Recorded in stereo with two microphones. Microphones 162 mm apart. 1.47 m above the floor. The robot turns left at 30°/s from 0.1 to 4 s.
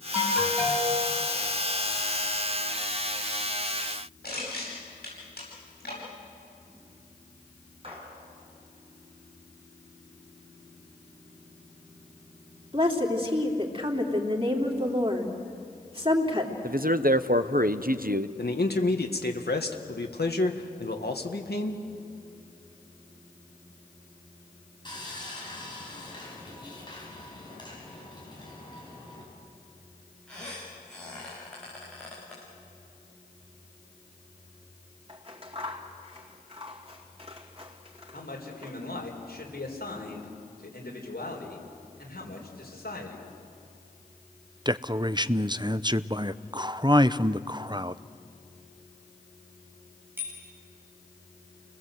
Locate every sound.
0.1 s an alarm: 10° right (ahead or behind), 6 m; by 0.9 s 15° left (ahead or behind), 6 m
4.2 s crushing: 70° left (ahead or behind), 9.5 m
7.8 s a gunshot: 35° right (ahead or behind), 5 m
12.7 s a woman speaking: 35° right (ahead or behind), 3 m
16.6 s a man speaking: 65° right (ahead or behind), 0.8 m
18.4 s a man speaking: 80° left, 1.6 m
24.9 s sawing: 30° left (ahead or behind), 6 m
30.3 s a squeak: 5° left (ahead or behind), 10 m
35.1 s scissors: 35° right (ahead or behind), 2.5 m
38.1 s a man speaking: 75° left (ahead or behind), 4 m
44.6 s a man speaking: 25° right (ahead or behind), 0.6 m
50.2 s a bicycle bell: 15° right (ahead or behind), 7 m